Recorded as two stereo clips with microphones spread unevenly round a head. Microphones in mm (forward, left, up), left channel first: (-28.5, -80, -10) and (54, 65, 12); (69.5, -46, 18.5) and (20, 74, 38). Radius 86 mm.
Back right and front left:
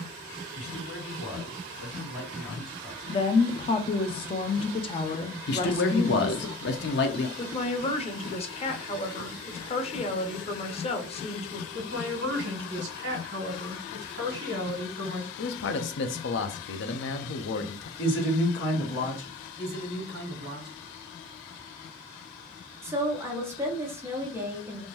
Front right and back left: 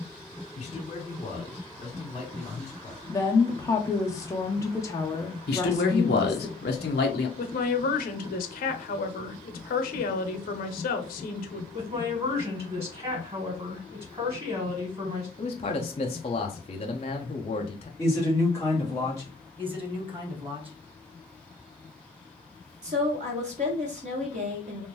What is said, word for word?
Then Populus stormed the tower. He stood where he was, resting lightly. With my aversion to this cat, however, its partiality for myself seemed to have... With my aversion to this cat, however, its partiality for my... It was part of Smith's philosophy that a man who wore it... Is it a new kind of logic? Is it a new kind of logic? So I will spend this snowy day in the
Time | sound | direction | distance
0.6 | a man speaking | 130° right | 1.9 m
3.1 | a woman speaking | 130° right | 0.5 m
5.5 | a man speaking | 105° right | 0.9 m
7.4 | a woman speaking | 65° right | 0.7 m
11.7 | a woman speaking | 70° left | 1.3 m
15.4 | a man speaking | 125° right | 0.6 m
18.0 | a man speaking | 140° right | 1.3 m
19.6 | a man speaking | 70° left | 1.1 m
22.8 | a woman speaking | 130° left | 0.9 m